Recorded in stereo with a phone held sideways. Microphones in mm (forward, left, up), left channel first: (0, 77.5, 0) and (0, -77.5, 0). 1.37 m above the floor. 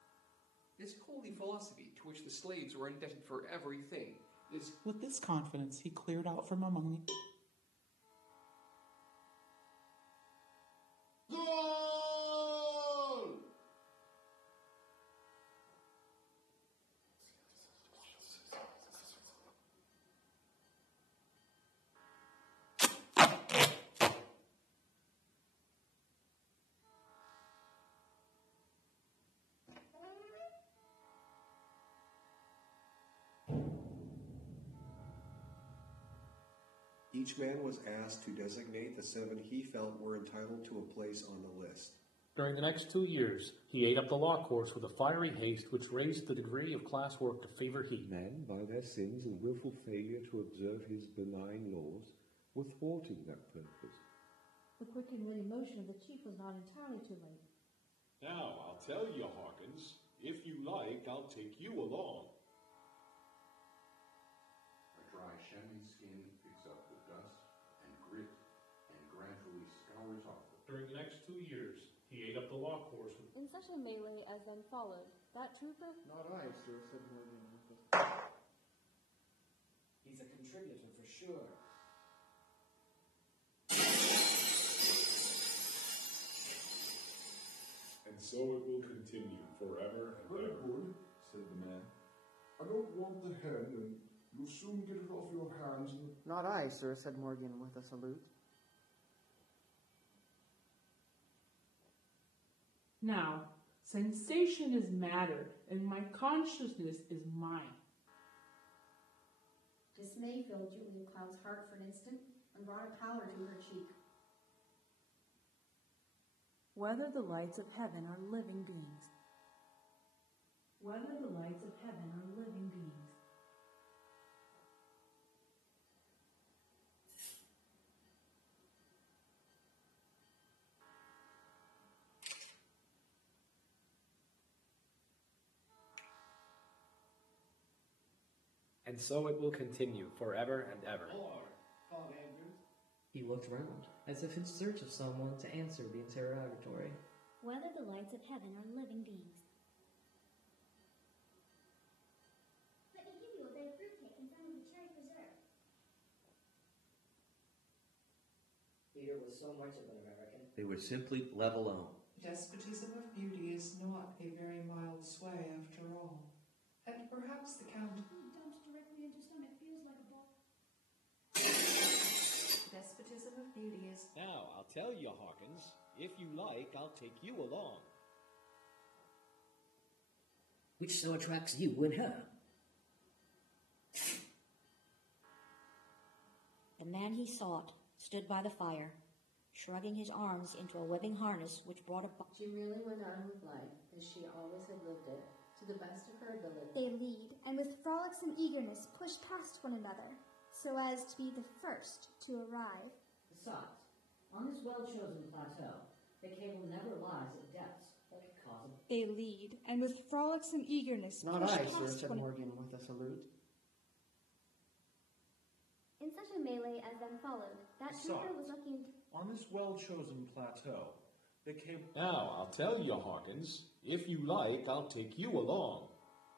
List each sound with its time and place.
0.8 s a man speaking: 70° right (ahead or behind), 2 m; by 4.8 s 40° left (ahead or behind), 1.9 m
4.8 s a woman speaking: 50° right (ahead or behind), 0.7 m
7.1 s a cowbell: 60° left (ahead or behind), 0.7 m
11.3 s a shout: 35° left (ahead or behind), 2.5 m
17.2 s whispering: 10° right (ahead or behind), 1.2 m
18.5 s a gunshot: 55° left (ahead or behind), 1.2 m
22.8 s tape being pulled: 5° left (ahead or behind), 0.5 m
29.7 s a squeak: 20° left (ahead or behind), 0.9 m
33.5 s an explosion: 45° left (ahead or behind), 3 m
37.1 s a man speaking: 60° right (ahead or behind), 1.1 m
42.4 s a man speaking: 30° left (ahead or behind), 0.8 m
48.0 s a man speaking: 65° right (ahead or behind), 0.5 m
54.8 s a woman speaking: 30° left (ahead or behind), 1.0 m
58.2 s a man speaking: 40° right (ahead or behind), 1.4 m
64.9 s a man speaking: 20° right (ahead or behind), 2.5 m
70.7 s a man speaking: centre (ahead or behind), 5.5 m
73.3 s a woman speaking: 30° left (ahead or behind), 0.7 m
76.0 s a man speaking: 85° left, 1.1 m
77.9 s a gunshot: 15° right (ahead or behind), 0.7 m
80.0 s a man speaking: 50° left (ahead or behind), 5 m
83.7 s dishes clattering: 40° left (ahead or behind), 5.5 m
88.0 s a man speaking: 65° left (ahead or behind), 3.5 m
90.3 s a man speaking: 40° left (ahead or behind), 3.5 m
96.2 s a man speaking: 20° right (ahead or behind), 0.5 m
103.0 s a woman speaking: 25° right (ahead or behind), 0.9 m
110.0 s a woman speaking: 25° left (ahead or behind), 3.5 m
116.8 s a woman speaking: 25° right (ahead or behind), 0.5 m
120.8 s a woman speaking: 25° left (ahead or behind), 3.5 m
127.1 s cutlery clinking: 75° left (ahead or behind), 5 m
132.2 s a camera shutter: 55° left (ahead or behind), 1.0 m
136.0 s a finger snap: 25° left (ahead or behind), 0.7 m
138.9 s a man speaking: 10° left (ahead or behind), 0.9 m
141.1 s a man speaking: 50° left (ahead or behind), 4 m
143.1 s a man speaking: 70° right (ahead or behind), 1.0 m
147.4 s a woman speaking: 40° right (ahead or behind), 1.1 m
152.9 s a woman speaking: 75° left (ahead or behind), 3 m
158.9 s a man speaking: 60° left (ahead or behind), 5.5 m
160.6 s a man speaking: 75° right (ahead or behind), 0.6 m
162.2 s a woman speaking: 50° left (ahead or behind), 6 m
168.1 s a woman speaking: 85° left, 3.5 m
171.3 s dishes clattering: 80° left, 2.5 m
172.7 s a woman speaking: 10° left (ahead or behind), 1.3 m
174.2 s a man speaking: 50° left (ahead or behind), 0.7 m
180.8 s a man speaking: 65° left (ahead or behind), 0.9 m
183.9 s tape being pulled: 60° left (ahead or behind), 2.5 m
186.8 s a woman speaking: 45° left (ahead or behind), 0.5 m
192.3 s a woman speaking: 25° right (ahead or behind), 2.5 m
196.8 s a woman speaking: 25° left (ahead or behind), 0.6 m
203.3 s a man speaking: 75° left (ahead or behind), 3 m
208.9 s a woman speaking: 40° left (ahead or behind), 0.5 m
211.2 s a man speaking: 55° right (ahead or behind), 1.2 m
216.0 s a woman speaking: 10° right (ahead or behind), 1.8 m
217.9 s a man speaking: 75° right (ahead or behind), 1.4 m
221.9 s a man speaking: 30° left (ahead or behind), 1.1 m